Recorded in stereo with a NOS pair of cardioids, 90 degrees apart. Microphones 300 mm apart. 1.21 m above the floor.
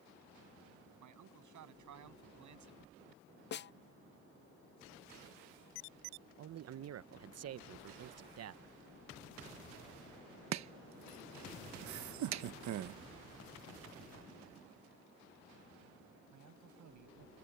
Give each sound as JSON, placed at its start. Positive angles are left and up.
{"t": 1.0, "sound": "a man speaking", "azimuth_deg": -70}
{"t": 3.5, "sound": "a snare drum", "azimuth_deg": 35}
{"t": 6.4, "sound": "a man speaking", "azimuth_deg": -50}
{"t": 10.5, "sound": "chopping", "azimuth_deg": -60}
{"t": 11.9, "sound": "laughter", "azimuth_deg": -65}
{"t": 16.3, "sound": "a man speaking", "azimuth_deg": -65}